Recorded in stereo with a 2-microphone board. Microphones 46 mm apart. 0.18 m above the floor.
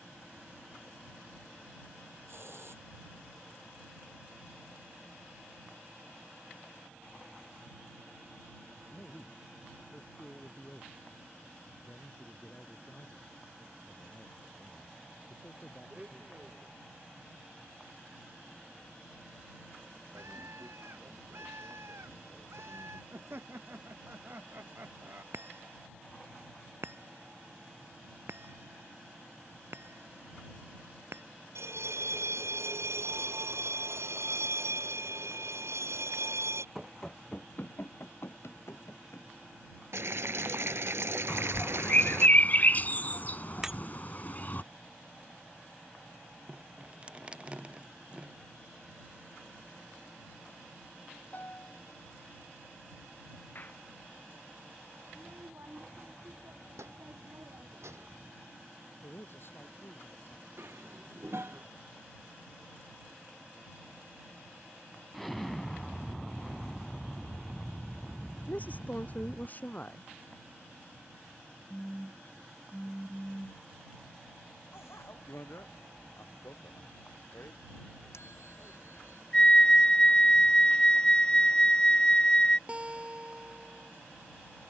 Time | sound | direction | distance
2.3 | a hiss | 65° right (ahead or behind) | ?
8.9 | a man speaking | 25° left (ahead or behind) | ?
15.9 | a blender | 30° right (ahead or behind) | ?
20.1 | a scream | 75° right (ahead or behind) | ?
23.1 | laughter | 55° right (ahead or behind) | ?
25.3 | a chime | 70° right (ahead or behind) | ?
31.6 | a bell | 80° right | ?
36.8 | running footsteps | 5° right (ahead or behind) | ?
39.9 | boiling | 65° right (ahead or behind) | ?
41.3 | a bird | 40° left (ahead or behind) | ?
43.6 | breaking glass | 10° right (ahead or behind) | ?
46.5 | dripping | 25° right (ahead or behind) | ?
51.3 | a piano | 45° left (ahead or behind) | ?
53.5 | a clap | 40° left (ahead or behind) | ?
55.1 | a child speaking | 80° right | ?
59.0 | a man speaking | 50° left (ahead or behind) | ?
60.6 | dishes clattering | 60° right (ahead or behind) | ?
65.1 | an explosion | 5° left (ahead or behind) | ?
68.5 | a woman speaking | 35° left (ahead or behind) | ?
71.7 | a phone buzzing | 10° right (ahead or behind) | ?
74.7 | a bicycle bell | 70° left (ahead or behind) | ?
79.3 | a flute | 20° left (ahead or behind) | ?
82.7 | a guitar | 25° right (ahead or behind) | ?